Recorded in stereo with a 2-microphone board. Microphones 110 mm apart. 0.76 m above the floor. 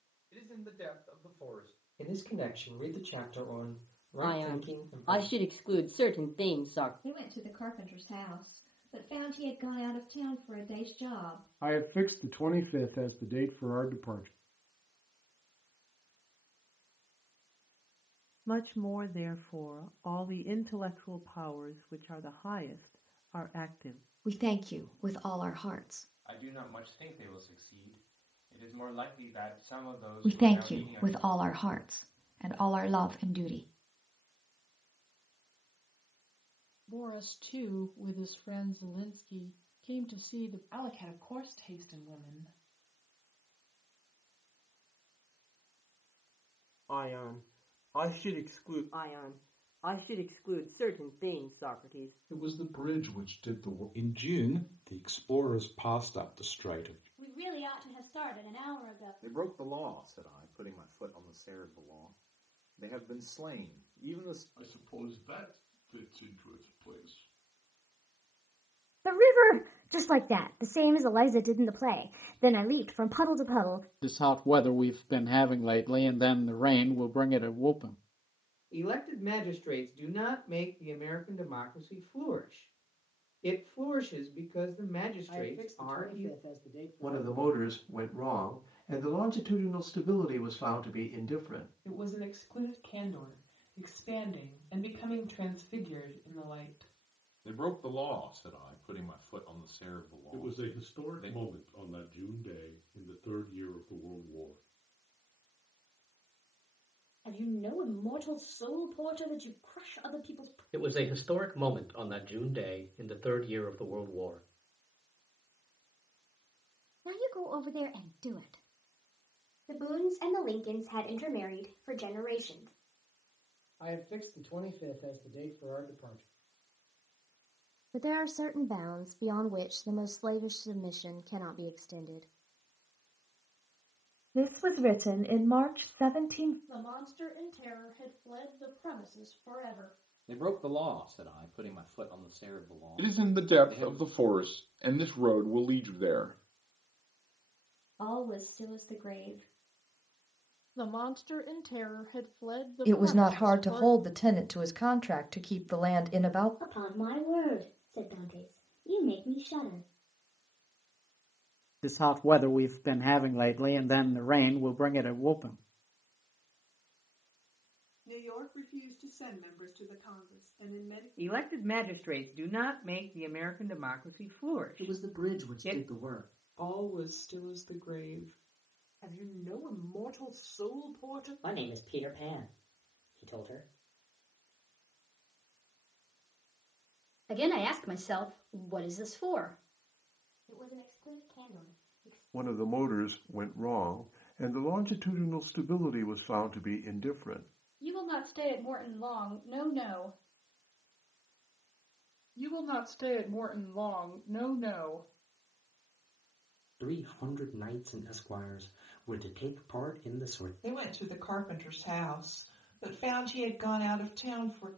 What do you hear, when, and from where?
0.3 s a man speaking: 25° left (ahead or behind), 4 m
2.0 s a man speaking: 75° left (ahead or behind), 3.5 m
4.2 s a man speaking: 55° left (ahead or behind), 0.9 m
7.0 s a woman speaking: 55° left (ahead or behind), 5 m
11.6 s a man speaking: 15° left (ahead or behind), 1.0 m
18.5 s a woman speaking: 20° left (ahead or behind), 0.8 m
24.2 s a woman speaking: 5° left (ahead or behind), 1.2 m
26.2 s a man speaking: 50° left (ahead or behind), 5.5 m
30.2 s a woman speaking: 10° right (ahead or behind), 0.9 m
36.9 s a woman speaking: 50° left (ahead or behind), 1.0 m
40.7 s a woman speaking: 15° left (ahead or behind), 3.5 m
46.9 s a man speaking: 20° left (ahead or behind), 0.8 m
48.9 s a man speaking: 20° left (ahead or behind), 0.9 m
52.3 s a man speaking: 55° left (ahead or behind), 2 m
54.0 s a man speaking: 65° left (ahead or behind), 1.4 m
57.2 s a woman speaking: 65° left (ahead or behind), 4 m
59.2 s a man speaking: 35° right (ahead or behind), 1.6 m
64.6 s a man speaking: 55° left (ahead or behind), 5.5 m
69.0 s a woman speaking: 20° right (ahead or behind), 0.6 m
74.0 s a man speaking: 45° left (ahead or behind), 0.5 m
78.7 s a man speaking: 75° left (ahead or behind), 2.5 m
85.3 s a man speaking: 65° left (ahead or behind), 1.8 m
87.0 s a man speaking: 35° left (ahead or behind), 4 m
91.8 s a woman speaking: 70° left (ahead or behind), 4.5 m
97.5 s a man speaking: 55° left (ahead or behind), 2 m
100.3 s a man speaking: 60° left (ahead or behind), 1.7 m
107.2 s a woman speaking: 65° left (ahead or behind), 2.5 m
110.7 s a man speaking: 10° right (ahead or behind), 2 m
117.0 s a woman speaking: 40° right (ahead or behind), 1.0 m
119.7 s a woman speaking: 30° left (ahead or behind), 2 m
123.8 s a man speaking: 60° left (ahead or behind), 3 m
127.9 s a woman speaking: 35° right (ahead or behind), 0.7 m
134.3 s a woman speaking: 20° right (ahead or behind), 0.9 m
136.7 s a woman speaking: 40° left (ahead or behind), 4 m
140.3 s a man speaking: 55° right (ahead or behind), 1.1 m
143.0 s a man speaking: 50° right (ahead or behind), 1.0 m
148.0 s a woman speaking: 60° left (ahead or behind), 4.5 m
150.8 s a woman speaking: 40° left (ahead or behind), 0.7 m
152.8 s a woman speaking: centre (ahead or behind), 0.9 m
156.6 s a woman speaking: 70° left (ahead or behind), 2.5 m
161.8 s a man speaking: 25° left (ahead or behind), 0.6 m
168.1 s a woman speaking: 60° left (ahead or behind), 2 m
171.2 s a man speaking: 15° right (ahead or behind), 1.1 m
174.8 s a man speaking: 40° right (ahead or behind), 2 m
176.6 s a woman speaking: 80° left, 2 m
179.0 s a woman speaking: 30° left (ahead or behind), 2 m
181.4 s a man speaking: 70° left (ahead or behind), 2.5 m
187.3 s a woman speaking: centre (ahead or behind), 1.9 m
190.5 s a woman speaking: 55° left (ahead or behind), 4.5 m
192.3 s a man speaking: 25° left (ahead or behind), 0.8 m
197.8 s a woman speaking: 55° left (ahead or behind), 2.5 m
202.4 s a woman speaking: 35° left (ahead or behind), 2 m
206.8 s a man speaking: 65° left (ahead or behind), 2 m
210.6 s a woman speaking: 75° left (ahead or behind), 4.5 m